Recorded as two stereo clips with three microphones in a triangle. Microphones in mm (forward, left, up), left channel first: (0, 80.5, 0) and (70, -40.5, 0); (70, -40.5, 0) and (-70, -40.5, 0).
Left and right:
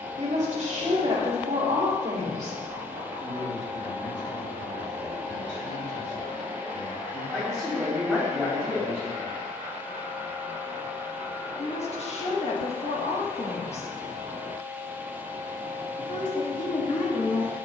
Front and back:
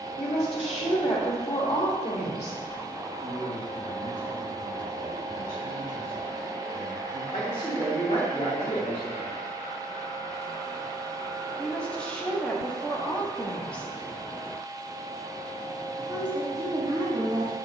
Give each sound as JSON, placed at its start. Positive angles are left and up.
{"t": 0.2, "sound": "a woman speaking", "azimuth_deg": -35, "distance_m": 2.0}
{"t": 3.2, "sound": "a man speaking", "azimuth_deg": 170, "distance_m": 2.5}
{"t": 7.3, "sound": "a man speaking", "azimuth_deg": 25, "distance_m": 2.5}
{"t": 11.6, "sound": "a woman speaking", "azimuth_deg": 80, "distance_m": 1.2}
{"t": 16.0, "sound": "a woman speaking", "azimuth_deg": 125, "distance_m": 1.3}